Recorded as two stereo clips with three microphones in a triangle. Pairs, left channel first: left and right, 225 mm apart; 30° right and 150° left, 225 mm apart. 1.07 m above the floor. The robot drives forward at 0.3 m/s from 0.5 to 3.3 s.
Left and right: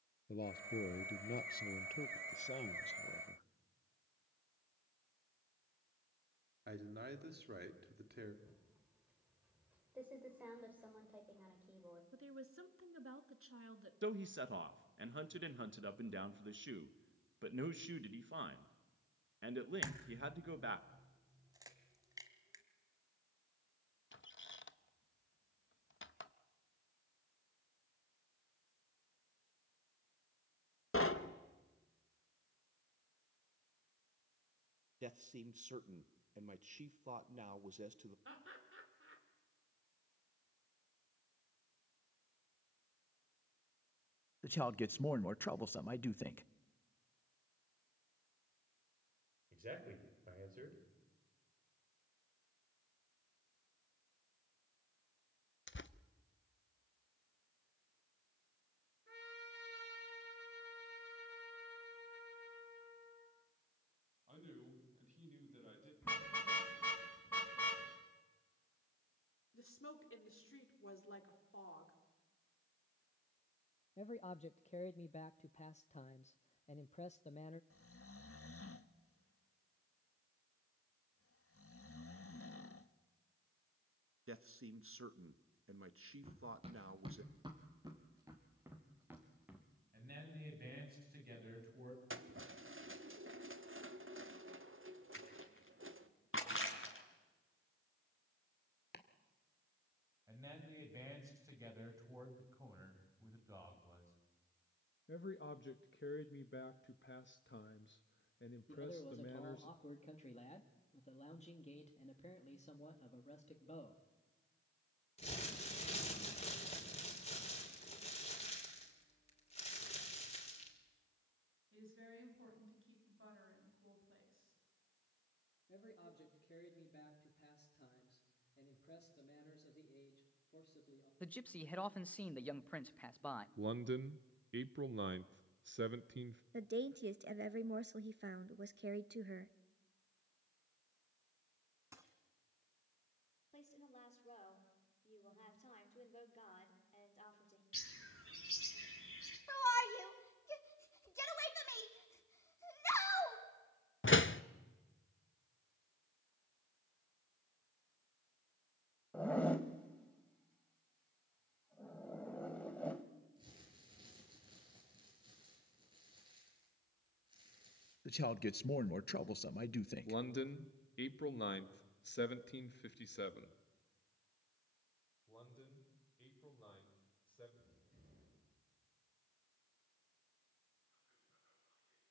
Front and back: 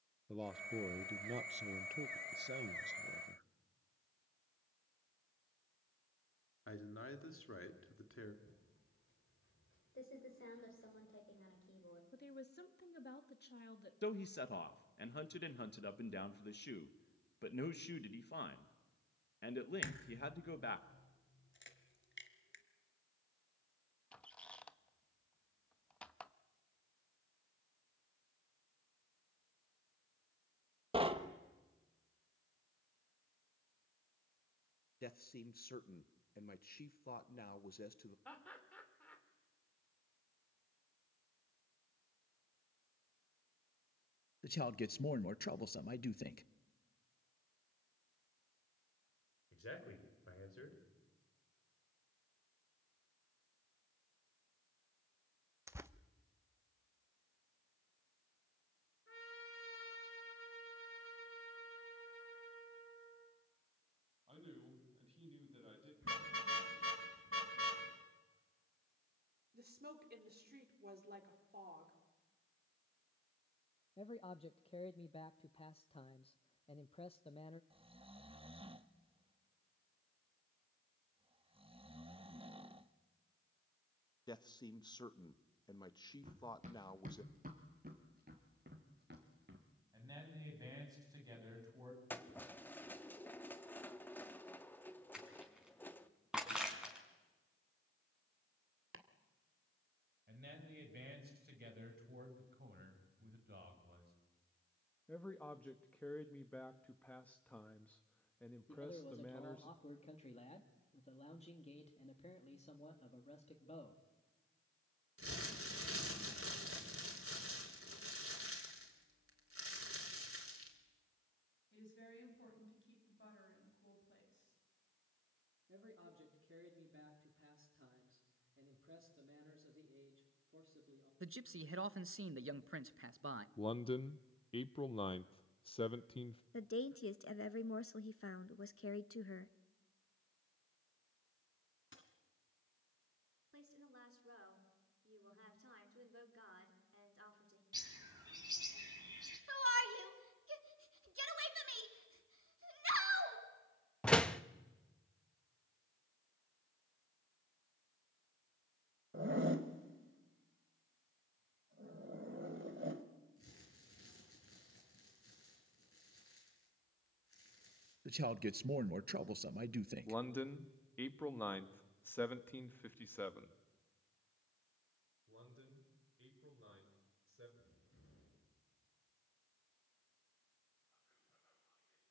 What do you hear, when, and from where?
0.3 s a man speaking: 60° left, 0.6 m; by 3.5 s 150° left, 0.8 m
6.7 s a man speaking: 45° right, 2 m
8.4 s typing on a keyboard: 10° right, 4 m
12.1 s a woman speaking: 75° right, 1.7 m
14.0 s a man speaking: 65° right, 1.4 m
19.8 s a crack: 20° right, 1.6 m
24.1 s a squeak: 55° left, 0.8 m
30.9 s knocking: 85° left, 1.3 m
35.0 s a man speaking: 50° right, 0.9 m
38.2 s laughter: 115° right, 3.5 m
44.4 s a man speaking: 10° left, 0.6 m
49.5 s a man speaking: 40° right, 4 m
55.7 s tearing paper: 75° left, 0.8 m
59.1 s a trumpet: 50° right, 6.5 m
64.3 s a man speaking: 145° right, 6.5 m
66.0 s a car horn: 170° left, 5.5 m
69.5 s a woman speaking: 105° left, 3.5 m
74.0 s a man speaking: 30° left, 0.6 m
77.7 s snoring: 85° left, 1.0 m
84.3 s a man speaking: 100° right, 1.0 m
86.2 s running footsteps: 150° right, 4 m; by 89.7 s 175° right, 4.5 m
89.9 s a man speaking: 135° right, 8.5 m
92.1 s keys jangling: 110° right, 1.2 m
95.1 s crushing: 65° left, 4.5 m
98.9 s chopping: 130° left, 1.8 m
100.3 s a man speaking: 165° right, 6 m
105.1 s a man speaking: 55° left, 1.0 m
108.7 s a man speaking: 30° left, 1.9 m
115.2 s crumpling: 150° left, 4.5 m
121.7 s a woman speaking: 65° right, 8 m
125.7 s a man speaking: 130° left, 3 m
131.2 s a man speaking: 175° left, 0.8 m
133.6 s a man speaking: 95° right, 0.6 m
136.5 s a woman speaking: 50° right, 0.8 m
141.9 s a dropped coin: 15° right, 2.5 m
143.5 s a woman speaking: 150° left, 4 m
147.7 s a bird: 80° left, 4 m
149.5 s a shout: 165° left, 3 m
154.0 s a door slam: 55° left, 0.7 m
159.1 s a zipper: 175° left, 1.8 m
163.4 s crumpling: 20° right, 6.5 m
168.1 s a man speaking: 120° left, 0.7 m
170.1 s a man speaking: 50° left, 1.3 m
175.3 s a man speaking: 175° left, 5 m
177.6 s a cupboard door: 40° right, 9 m
180.9 s whispering: 110° right, 6 m